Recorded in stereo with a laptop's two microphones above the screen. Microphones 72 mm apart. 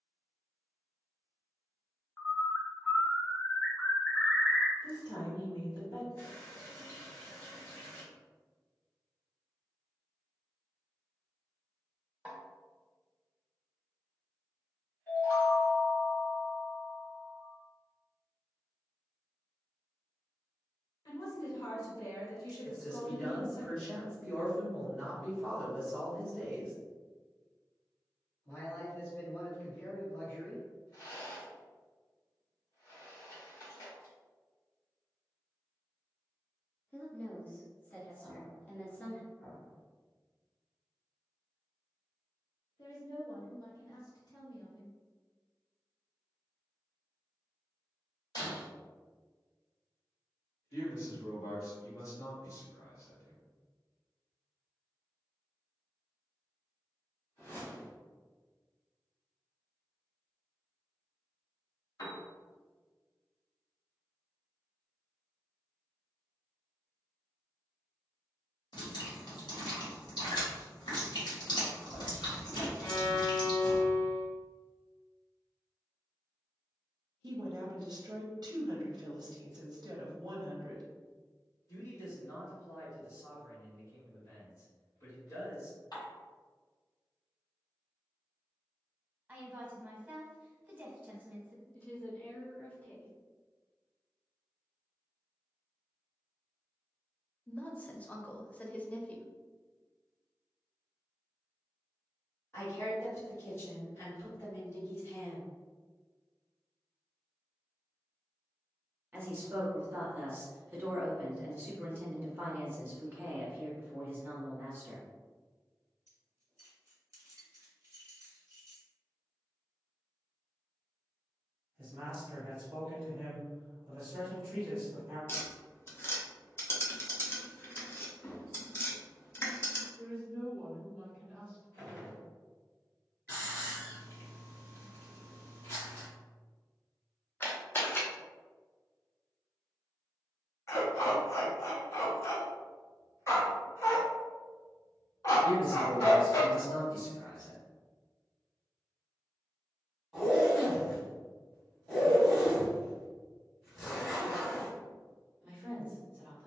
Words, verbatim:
This time he made the bed. And wasn't it hard to bear that you should have If this be scolded me in done, such... perchance the orphan will not be fatherless all his days. My life has been one of comparative luxury. Philip knows, said Hester, and then somehow... There is no one whom I can ask to tell me of him. Dear Missus Robarts, you must not be surprised at him. He went out and destroyed two hundred Philistines instead of one hundred. Duty does not apply to the sovereign in the kingdom of Enns, but it does... I invited myself, the deaf gentleman said... It is an error of taste. Nonsense, uncle, said his nephew. I carried them to the kitchen and put them in Dicky's hand. As he spoke or thought thus, the door opened, and the superintendent of finances, Fouquet, appeared before his nominal master. His master had spoken to him of a certain treatise of Par... There is no one whom I can ask. Dear Missus Robarts, you must not be surprised at... My friends, said Athos.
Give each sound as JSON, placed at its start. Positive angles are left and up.
{"t": 2.2, "sound": "a bird", "side_deg": 15, "distance_m": 0.7}
{"t": 4.8, "sound": "a woman speaking", "side_deg": 85, "distance_m": 1.5}
{"t": 6.2, "sound": "a running tap", "side_deg": 30, "distance_m": 1.6}
{"t": 12.2, "sound": "a snare drum", "side_deg": -20, "distance_m": 0.8}
{"t": 15.1, "sound": "a chime", "side_deg": 25, "distance_m": 1.2}
{"t": 21.1, "sound": "a woman speaking", "side_deg": 70, "distance_m": 0.9}
{"t": 22.6, "sound": "a man speaking", "side_deg": 10, "distance_m": 1.2}
{"t": 28.4, "sound": "a man speaking", "side_deg": 45, "distance_m": 1.6}
{"t": 30.9, "sound": "a rattle", "side_deg": 45, "distance_m": 1.2}
{"t": 36.9, "sound": "a woman speaking", "side_deg": 20, "distance_m": 0.6}
{"t": 38.2, "sound": "an explosion", "side_deg": 25, "distance_m": 0.8}
{"t": 42.8, "sound": "a woman speaking", "side_deg": 60, "distance_m": 1.2}
{"t": 48.4, "sound": "breaking glass", "side_deg": 65, "distance_m": 1.5}
{"t": 50.7, "sound": "a man speaking", "side_deg": 45, "distance_m": 1.2}
{"t": 57.4, "sound": "a whoosh", "side_deg": 30, "distance_m": 0.8}
{"t": 62.0, "sound": "a piano", "side_deg": 55, "distance_m": 0.9}
{"t": 68.7, "sound": "dripping", "side_deg": 80, "distance_m": 1.2}
{"t": 72.8, "sound": "a violin", "side_deg": -5, "distance_m": 1.0}
{"t": 77.2, "sound": "a woman speaking", "side_deg": -65, "distance_m": 0.6}
{"t": 81.7, "sound": "a man speaking", "side_deg": 45, "distance_m": 1.3}
{"t": 85.9, "sound": "dishes clattering", "side_deg": 65, "distance_m": 1.2}
{"t": 89.3, "sound": "a woman speaking", "side_deg": -15, "distance_m": 0.9}
{"t": 91.7, "sound": "a woman speaking", "side_deg": 20, "distance_m": 0.5}
{"t": 97.5, "sound": "a woman speaking", "side_deg": 20, "distance_m": 0.5}
{"t": 102.5, "sound": "a woman speaking", "side_deg": 35, "distance_m": 1.5}
{"t": 109.1, "sound": "a woman speaking", "side_deg": -30, "distance_m": 0.8}
{"t": 116.1, "sound": "keys jangling", "side_deg": -45, "distance_m": 0.8}
{"t": 121.8, "sound": "a man speaking", "side_deg": -30, "distance_m": 0.9}
{"t": 125.3, "sound": "tapping", "side_deg": 35, "distance_m": 0.5}
{"t": 130.0, "sound": "a woman speaking", "side_deg": -20, "distance_m": 1.0}
{"t": 131.8, "sound": "a gunshot", "side_deg": 30, "distance_m": 1.8}
{"t": 133.3, "sound": "a hiss", "side_deg": 35, "distance_m": 1.3}
{"t": 137.4, "sound": "a camera shutter", "side_deg": 30, "distance_m": 0.6}
{"t": 140.7, "sound": "a dog barking", "side_deg": 40, "distance_m": 0.6}
{"t": 145.4, "sound": "a man speaking", "side_deg": 55, "distance_m": 1.4}
{"t": 150.1, "sound": "a zipper", "side_deg": 0, "distance_m": 1.3}
{"t": 155.4, "sound": "a woman speaking", "side_deg": -20, "distance_m": 1.0}